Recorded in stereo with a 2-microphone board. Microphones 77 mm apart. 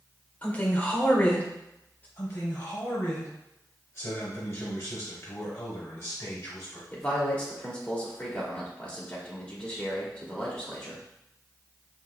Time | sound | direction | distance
0.4 | a man speaking | 20° left (ahead or behind) | 1.4 m
2.2 | a man speaking | 25° left (ahead or behind) | 1.5 m
6.9 | a man speaking | 20° left (ahead or behind) | 1.1 m